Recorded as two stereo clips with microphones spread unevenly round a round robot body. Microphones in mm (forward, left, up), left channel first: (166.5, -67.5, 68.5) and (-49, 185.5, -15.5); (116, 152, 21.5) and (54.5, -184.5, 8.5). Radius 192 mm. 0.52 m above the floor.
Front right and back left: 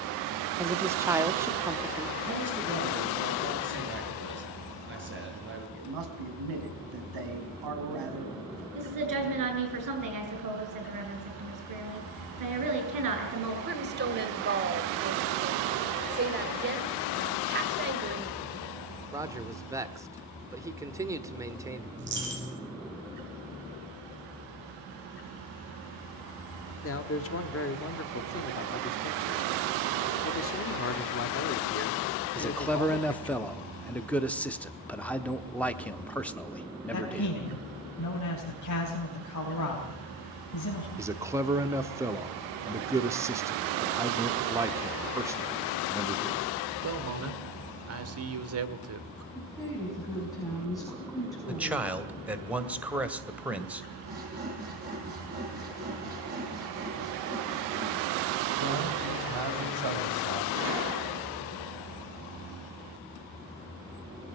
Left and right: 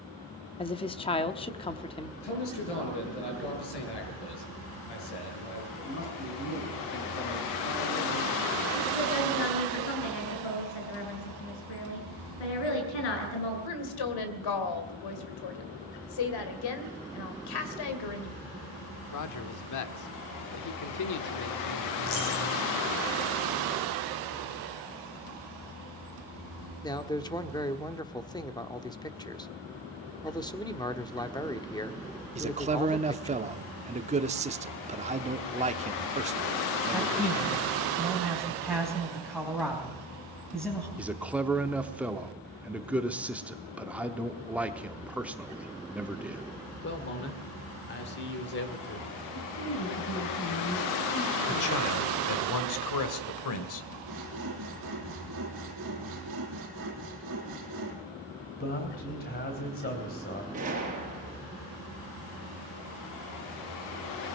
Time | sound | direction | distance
0.6 | a woman speaking | 135° left | 0.8 m
2.2 | a man speaking | 75° left | 8 m
5.7 | a man speaking | 140° left | 4 m
8.8 | a woman speaking | 105° left | 6.5 m
13.7 | a woman speaking | 80° left | 2.5 m
19.1 | a man speaking | 65° left | 1.6 m
22.0 | a dropped coin | 75° left | 8 m
26.8 | a man speaking | 5° left | 1.5 m
32.4 | a man speaking | 155° right | 0.8 m
36.9 | a man speaking | 10° right | 3.5 m
41.0 | a man speaking | straight behind | 0.8 m
46.8 | a man speaking | 140° left | 1.9 m
49.4 | a woman speaking | 35° left | 5 m
51.5 | a man speaking | 50° left | 2 m
54.1 | sawing | 160° right | 3 m
58.6 | a man speaking | 145° left | 3.5 m
60.5 | a gunshot | 170° right | 3.5 m